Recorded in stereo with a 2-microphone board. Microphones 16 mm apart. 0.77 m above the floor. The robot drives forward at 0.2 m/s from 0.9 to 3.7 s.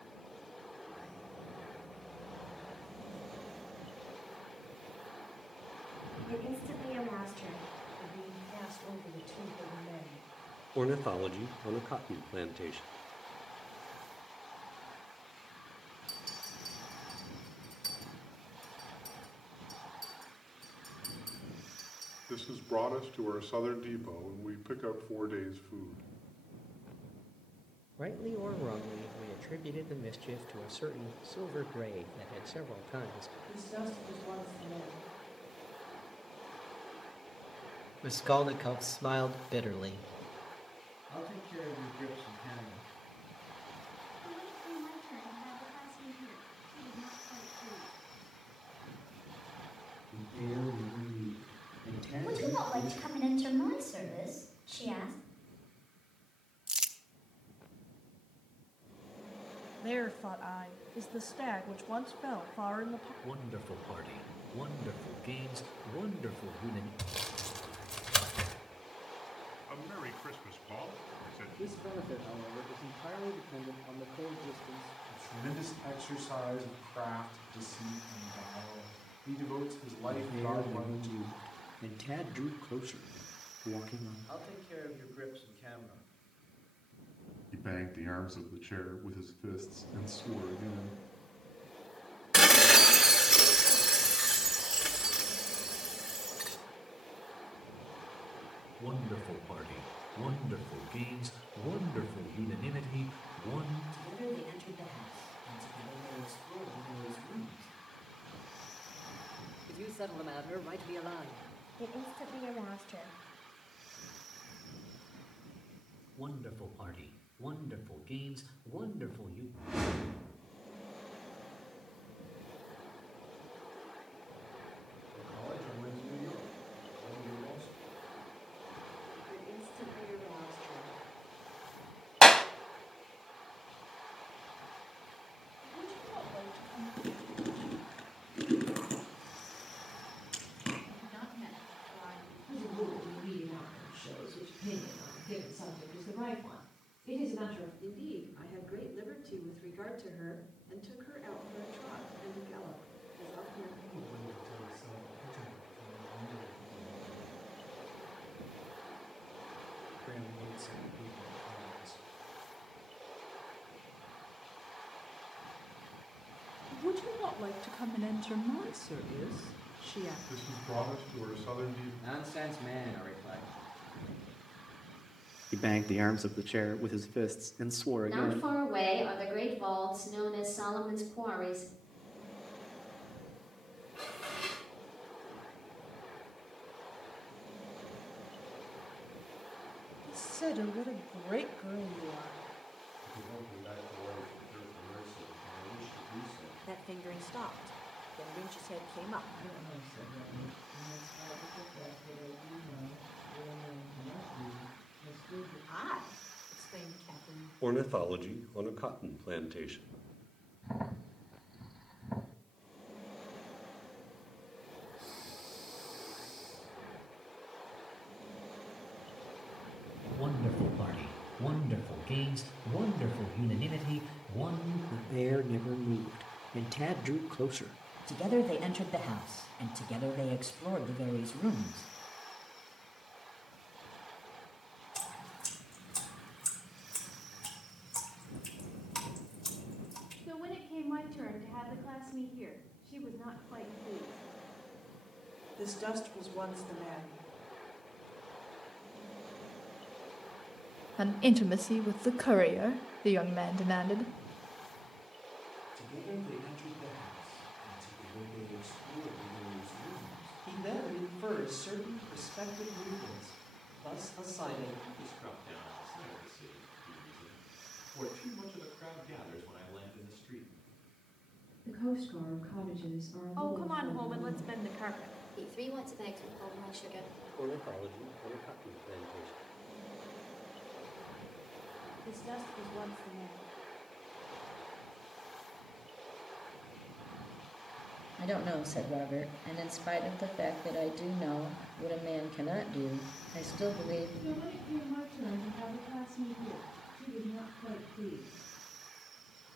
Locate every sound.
6.3 s a woman speaking: 20° left (ahead or behind), 7.5 m
8.0 s a woman speaking: 20° left (ahead or behind), 3 m
10.8 s a man speaking: 40° right (ahead or behind), 0.5 m
16.1 s a clink: 15° right (ahead or behind), 4.5 m
22.3 s a man speaking: 55° right (ahead or behind), 1.3 m
28.0 s a man speaking: 20° right (ahead or behind), 0.5 m
33.5 s a woman speaking: 10° right (ahead or behind), 3 m
38.0 s a man speaking: 30° left (ahead or behind), 0.7 m
41.1 s a man speaking: 40° left (ahead or behind), 5 m
44.2 s a woman speaking: 35° left (ahead or behind), 4 m
50.1 s a man speaking: 45° right (ahead or behind), 5 m
52.1 s a woman speaking: 30° right (ahead or behind), 5.5 m
56.7 s crumpling: 60° right (ahead or behind), 0.5 m
59.8 s a woman speaking: 40° left (ahead or behind), 0.7 m
63.2 s a man speaking: 10° left (ahead or behind), 0.8 m
67.0 s sawing: 35° left (ahead or behind), 0.8 m
69.7 s a man speaking: 50° left (ahead or behind), 1.2 m
71.6 s a man speaking: 40° right (ahead or behind), 1.2 m
75.1 s a man speaking: 15° right (ahead or behind), 3.5 m
80.1 s a man speaking: 30° right (ahead or behind), 0.9 m
84.3 s a man speaking: 60° right (ahead or behind), 2.5 m
87.5 s a man speaking: 40° left (ahead or behind), 1.7 m
92.3 s dishes clattering: 70° right (ahead or behind), 1.4 m
98.8 s a man speaking: 15° right (ahead or behind), 1.1 m
103.9 s a man speaking: 5° right (ahead or behind), 6.5 m
109.7 s a man speaking: 70° right (ahead or behind), 1.4 m
111.8 s a woman speaking: 40° left (ahead or behind), 0.9 m
116.2 s a man speaking: 70° right (ahead or behind), 1.8 m
119.5 s a whoosh: 45° right (ahead or behind), 3 m
125.1 s a man speaking: 5° left (ahead or behind), 7 m
129.3 s a woman speaking: 70° right (ahead or behind), 1.9 m
132.2 s a clap: 55° left (ahead or behind), 0.7 m
135.6 s a woman speaking: 45° right (ahead or behind), 4 m
137.0 s chewing: 45° left (ahead or behind), 2.5 m
140.8 s a woman speaking: 10° left (ahead or behind), 4.5 m
142.5 s a woman speaking: 30° left (ahead or behind), 5.5 m
147.8 s a woman speaking: 5° left (ahead or behind), 6 m
153.8 s a man speaking: 5° left (ahead or behind), 3 m
160.1 s a man speaking: 15° right (ahead or behind), 3 m
166.7 s a woman speaking: 35° right (ahead or behind), 0.8 m
170.3 s a man speaking: 10° right (ahead or behind), 3.5 m
172.0 s a man speaking: 5° right (ahead or behind), 1.6 m
175.5 s a man speaking: 5° right (ahead or behind), 0.7 m
178.1 s a woman speaking: 10° right (ahead or behind), 4.5 m
183.9 s dishes clattering: 15° left (ahead or behind), 5.5 m
190.1 s a woman speaking: 40° left (ahead or behind), 1.0 m
193.1 s a man speaking: 25° left (ahead or behind), 4 m
196.7 s a woman speaking: 15° left (ahead or behind), 0.9 m
199.3 s a woman speaking: 40° left (ahead or behind), 8 m
205.7 s a woman speaking: 15° left (ahead or behind), 2.5 m
207.6 s a man speaking: 35° right (ahead or behind), 0.8 m
210.6 s a crack: 20° right (ahead or behind), 0.8 m
215.0 s breathing: 5° left (ahead or behind), 7.5 m
220.2 s a man speaking: 45° left (ahead or behind), 3 m
224.9 s a man speaking: 15° right (ahead or behind), 0.7 m
228.1 s a man speaking: 40° left (ahead or behind), 0.9 m
234.9 s dripping: 20° left (ahead or behind), 2.5 m
240.3 s a woman speaking: 50° right (ahead or behind), 3 m
245.6 s a woman speaking: 30° right (ahead or behind), 3 m
251.0 s a woman speaking: 15° left (ahead or behind), 0.5 m
255.8 s a man speaking: 10° right (ahead or behind), 6 m
260.5 s a man speaking: 40° right (ahead or behind), 3 m
264.8 s a man speaking: 5° left (ahead or behind), 6.5 m
271.6 s a woman speaking: 35° left (ahead or behind), 8 m
273.4 s a woman speaking: 80° right, 1.8 m
275.4 s a woman speaking: 5° left (ahead or behind), 2.5 m
277.4 s a man speaking: 65° right (ahead or behind), 1.8 m
282.1 s a woman speaking: 5° left (ahead or behind), 1.6 m
288.2 s a woman speaking: 25° right (ahead or behind), 1.6 m
294.2 s a woman speaking: 45° left (ahead or behind), 7 m